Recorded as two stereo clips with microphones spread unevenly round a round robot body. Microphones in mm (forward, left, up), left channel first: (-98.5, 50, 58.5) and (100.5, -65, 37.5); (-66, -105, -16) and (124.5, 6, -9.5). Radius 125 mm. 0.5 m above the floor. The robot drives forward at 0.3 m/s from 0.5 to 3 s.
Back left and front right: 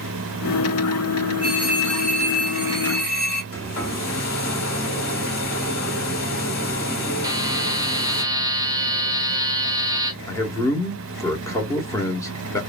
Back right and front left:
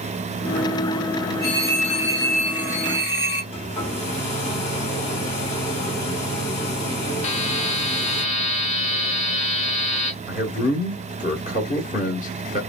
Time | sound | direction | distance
1.4 | a phone ringing | 165° left | 0.9 m
3.5 | a hair dryer | 140° left | 1.5 m
7.2 | a buzzer | 95° right | 0.7 m
10.3 | a man speaking | 130° right | 0.8 m